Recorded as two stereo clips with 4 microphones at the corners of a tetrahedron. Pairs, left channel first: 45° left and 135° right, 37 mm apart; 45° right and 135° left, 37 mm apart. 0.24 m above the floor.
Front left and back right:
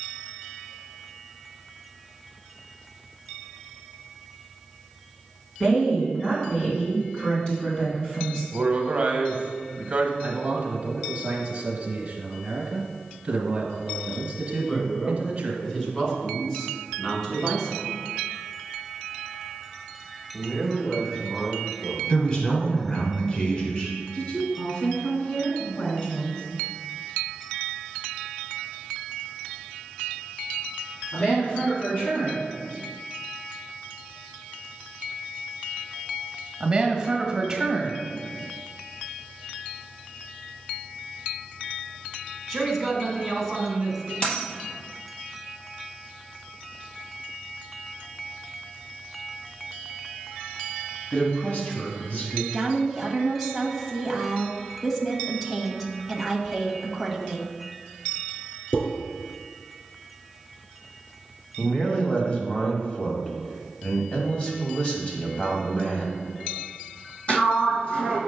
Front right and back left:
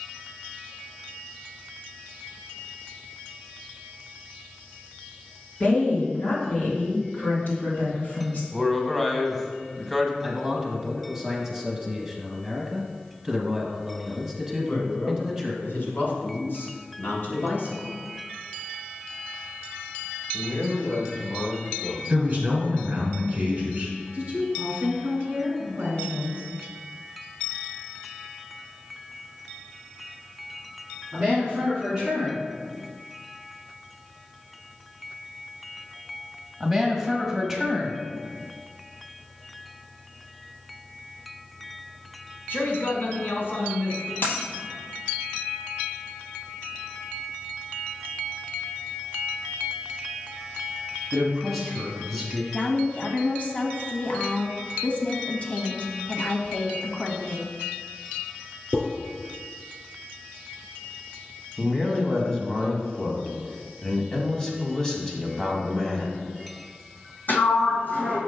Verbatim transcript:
Babe, not baby, corrected Rebecca from the Moreover, I've regarded. I belong to the Political Science Association of America, to the Royal Colonial Institute, Murderer and to the Church. With his rough boots, mounted a bicycle. He merely went to mind his book. There was no one around the cages. Did you often come here? inquired Jones. A man in front of her turn. A man in front of her turn. Sure he's got nothing else on him this day. It impressed her his big. Down in the uttermost South Sea Isle, this myth obtained, and I paid accordingly. He merely let his mind float in an endless felicity about the man.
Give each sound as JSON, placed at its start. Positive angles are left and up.
{"t": 5.6, "sound": "a woman speaking", "azimuth_deg": -5, "distance_m": 3.0}
{"t": 8.5, "sound": "a man speaking", "azimuth_deg": -125, "distance_m": 1.1}
{"t": 10.2, "sound": "a man speaking", "azimuth_deg": -155, "distance_m": 1.3}
{"t": 14.6, "sound": "a woman speaking", "azimuth_deg": -25, "distance_m": 3.0}
{"t": 20.3, "sound": "a man speaking", "azimuth_deg": -30, "distance_m": 2.5}
{"t": 22.1, "sound": "a man speaking", "azimuth_deg": 85, "distance_m": 3.0}
{"t": 24.1, "sound": "a woman speaking", "azimuth_deg": 85, "distance_m": 2.5}
{"t": 31.1, "sound": "a woman speaking", "azimuth_deg": 55, "distance_m": 3.0}
{"t": 36.6, "sound": "a woman speaking", "azimuth_deg": -155, "distance_m": 1.4}
{"t": 42.5, "sound": "a man speaking", "azimuth_deg": -40, "distance_m": 2.0}
{"t": 44.2, "sound": "a dropped coin", "azimuth_deg": -15, "distance_m": 3.0}
{"t": 51.1, "sound": "a man speaking", "azimuth_deg": 50, "distance_m": 1.5}
{"t": 52.5, "sound": "a woman speaking", "azimuth_deg": -40, "distance_m": 1.2}
{"t": 58.7, "sound": "dishes clattering", "azimuth_deg": 95, "distance_m": 3.0}
{"t": 61.6, "sound": "a man speaking", "azimuth_deg": 15, "distance_m": 1.5}
{"t": 67.3, "sound": "a sliding door", "azimuth_deg": -5, "distance_m": 2.0}